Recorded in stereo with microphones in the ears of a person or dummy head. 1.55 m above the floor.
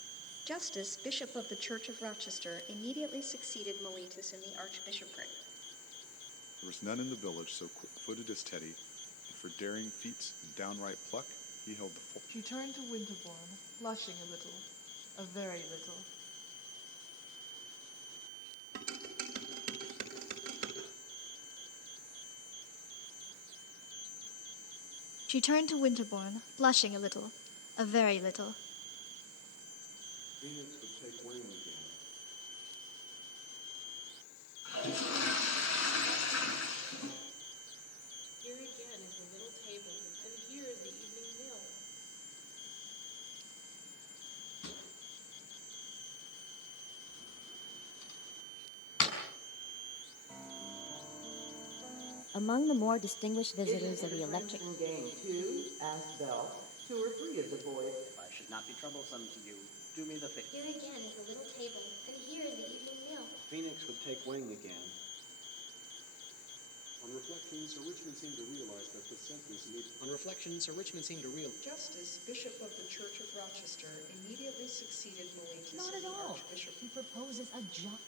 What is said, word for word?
Justus, Bishop of the Church of Rochester, immediately succeeded Mellitus in the archbishopric. There was none in the village so quick-footed as Teddy, and for daring feats and downright pluck, he held the fort. She turned to Winterbourne, blushing a little, a very little. She turned to Winterbourne, blushing a little, a very little. Phoenix would take wing again. Here again is the middle table, and here is the evening meal. Among the more distinguished visitors of the electric game, two, asked Belle, two or three of the boys. If I should not be troublesome to you, do me the favor. Here again is the little table, and here is the evening meal. Phoenix would take wing again. On reflection, Sir Richmond seemed to realize that the sentence needed. On reflection, Sir Richmond seemed to realize. Justus, Bishop of the Church of Rochester, immediately succeeded Mellitus. Not at all. He proposes a job.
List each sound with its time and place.
0.5 s a woman speaking: 5° right (ahead or behind), 1.9 m; by 5.3 s centre (ahead or behind), 5 m
6.6 s a man speaking: 40° left (ahead or behind), 0.7 m
12.3 s a woman speaking: 20° left (ahead or behind), 2 m
18.8 s dishes clattering: 40° right (ahead or behind), 5 m
25.3 s a woman speaking: 85° left, 0.6 m
30.3 s a man speaking: 30° left (ahead or behind), 4.5 m
34.6 s a toilet flushing: 80° left, 6 m
38.4 s a woman speaking: 35° left (ahead or behind), 7 m
44.6 s a drawer: 75° left (ahead or behind), 6.5 m
50.3 s a piano: centre (ahead or behind), 3 m
52.3 s a woman speaking: 35° left (ahead or behind), 0.6 m
53.6 s a woman speaking: 25° right (ahead or behind), 5 m
58.0 s a man speaking: 15° left (ahead or behind), 3.5 m
60.5 s a woman speaking: 75° left (ahead or behind), 7 m
63.4 s a man speaking: 30° right (ahead or behind), 3.5 m
67.0 s a man speaking: 20° left (ahead or behind), 4 m
70.0 s a man speaking: 50° left (ahead or behind), 1.9 m
71.6 s a woman speaking: 45° left (ahead or behind), 7.5 m
75.7 s a woman speaking: 20° right (ahead or behind), 2.0 m